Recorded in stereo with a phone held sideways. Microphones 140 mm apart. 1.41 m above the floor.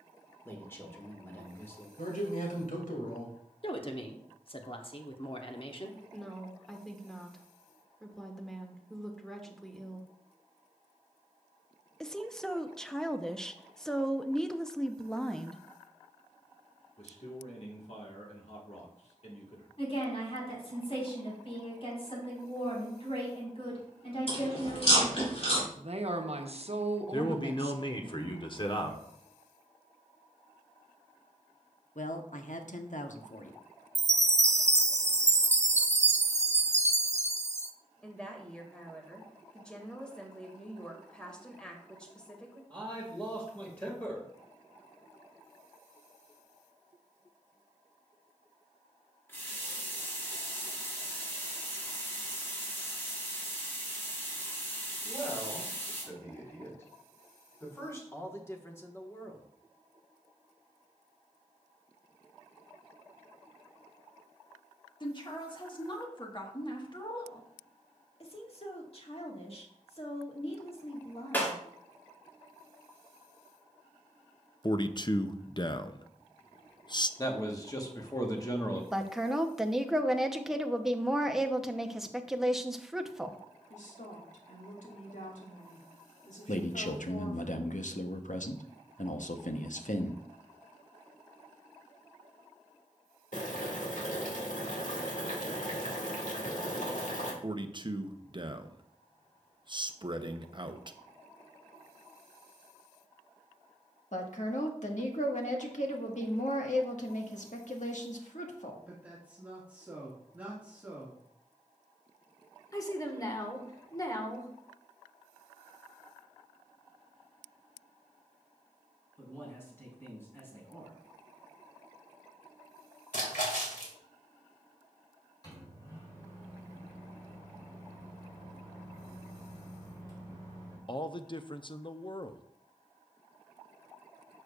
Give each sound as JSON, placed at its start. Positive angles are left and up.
{"t": 0.5, "sound": "a man speaking", "side_deg": 15, "distance_m": 1.7}
{"t": 2.0, "sound": "a man speaking", "side_deg": 80, "distance_m": 2.0}
{"t": 3.6, "sound": "a woman speaking", "side_deg": 45, "distance_m": 0.9}
{"t": 6.1, "sound": "a woman speaking", "side_deg": 0, "distance_m": 1.4}
{"t": 12.0, "sound": "a woman speaking", "side_deg": 5, "distance_m": 0.7}
{"t": 17.0, "sound": "a man speaking", "side_deg": 55, "distance_m": 1.7}
{"t": 19.8, "sound": "a woman speaking", "side_deg": 50, "distance_m": 4.5}
{"t": 24.3, "sound": "chewing", "side_deg": 50, "distance_m": 4.0}
{"t": 25.8, "sound": "a woman speaking", "side_deg": -50, "distance_m": 1.0}
{"t": 27.1, "sound": "a man speaking", "side_deg": 40, "distance_m": 1.1}
{"t": 31.9, "sound": "a woman speaking", "side_deg": 70, "distance_m": 0.9}
{"t": 34.0, "sound": "a chime", "side_deg": -60, "distance_m": 0.5}
{"t": 38.0, "sound": "a woman speaking", "side_deg": 5, "distance_m": 2.0}
{"t": 42.7, "sound": "a man speaking", "side_deg": 10, "distance_m": 2.0}
{"t": 49.3, "sound": "a running tap", "side_deg": 20, "distance_m": 2.5}
{"t": 55.0, "sound": "a man speaking", "side_deg": 20, "distance_m": 4.0}
{"t": 58.1, "sound": "a man speaking", "side_deg": 20, "distance_m": 1.4}
{"t": 65.0, "sound": "a woman speaking", "side_deg": 35, "distance_m": 1.5}
{"t": 68.2, "sound": "a woman speaking", "side_deg": 50, "distance_m": 1.7}
{"t": 71.3, "sound": "breaking glass", "side_deg": 15, "distance_m": 2.5}
{"t": 74.6, "sound": "a man speaking", "side_deg": 35, "distance_m": 0.6}
{"t": 77.2, "sound": "a man speaking", "side_deg": 25, "distance_m": 1.2}
{"t": 78.9, "sound": "a woman speaking", "side_deg": -5, "distance_m": 0.8}
{"t": 83.7, "sound": "a woman speaking", "side_deg": 70, "distance_m": 2.5}
{"t": 86.5, "sound": "a man speaking", "side_deg": 70, "distance_m": 0.9}
{"t": 93.3, "sound": "boiling", "side_deg": 70, "distance_m": 2.0}
{"t": 97.4, "sound": "a man speaking", "side_deg": -35, "distance_m": 0.7}
{"t": 104.1, "sound": "a woman speaking", "side_deg": 70, "distance_m": 1.5}
{"t": 108.9, "sound": "a man speaking", "side_deg": -15, "distance_m": 1.9}
{"t": 112.7, "sound": "a woman speaking", "side_deg": 25, "distance_m": 1.6}
{"t": 119.2, "sound": "a man speaking", "side_deg": 20, "distance_m": 5.5}
{"t": 123.1, "sound": "a splash", "side_deg": 75, "distance_m": 2.0}
{"t": 125.4, "sound": "a microwave", "side_deg": 30, "distance_m": 4.5}
{"t": 130.9, "sound": "a man speaking", "side_deg": 40, "distance_m": 0.5}